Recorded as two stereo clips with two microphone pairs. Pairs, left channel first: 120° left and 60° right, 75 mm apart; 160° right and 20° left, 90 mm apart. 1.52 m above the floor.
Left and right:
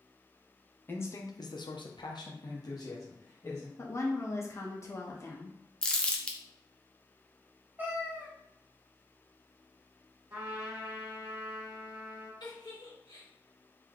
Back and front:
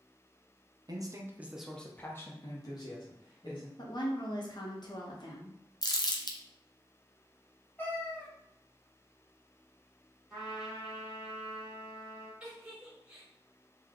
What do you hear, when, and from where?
0.9 s a man speaking: 60° left, 0.7 m; by 3.7 s 165° left, 1.7 m
3.8 s a woman speaking: 170° left, 0.8 m
5.8 s crumpling: 170° right, 0.5 m
7.8 s a cat meowing: 110° right, 0.8 m
10.3 s a trumpet: 65° right, 1.5 m
12.4 s a giggle: 100° left, 1.1 m